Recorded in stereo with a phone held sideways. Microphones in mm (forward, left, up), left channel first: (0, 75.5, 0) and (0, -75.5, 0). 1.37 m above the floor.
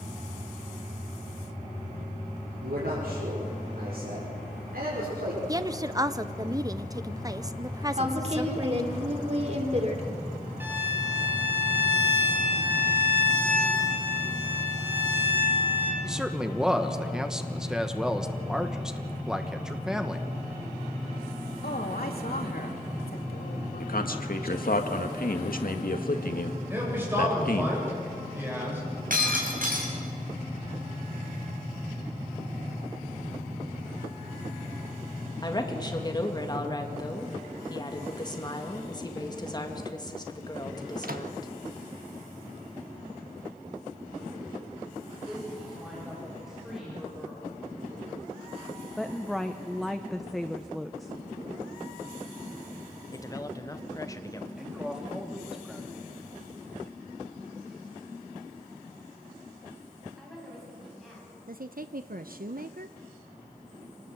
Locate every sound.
2.6 s a man speaking: 75° right (ahead or behind), 5.5 m
5.5 s a woman speaking: 25° right (ahead or behind), 0.8 m
8.0 s a woman speaking: 45° right (ahead or behind), 3.5 m
10.6 s a violin: 15° right (ahead or behind), 3 m
16.0 s a man speaking: 5° right (ahead or behind), 1.4 m
21.6 s a woman speaking: 80° left, 2.5 m
23.8 s a man speaking: 70° left (ahead or behind), 1.7 m
26.7 s a man speaking: 15° right (ahead or behind), 8 m
29.1 s breaking glass: 65° right (ahead or behind), 5.5 m
35.4 s a woman speaking: 25° left (ahead or behind), 2.5 m
41.0 s a microwave: 70° right (ahead or behind), 1.5 m
45.3 s a woman speaking: centre (ahead or behind), 4.5 m
49.0 s a woman speaking: centre (ahead or behind), 0.8 m
53.1 s a man speaking: 20° left (ahead or behind), 1.0 m
54.6 s a man speaking: 5° right (ahead or behind), 3 m
60.2 s a woman speaking: centre (ahead or behind), 8 m
61.5 s a woman speaking: 70° right (ahead or behind), 0.7 m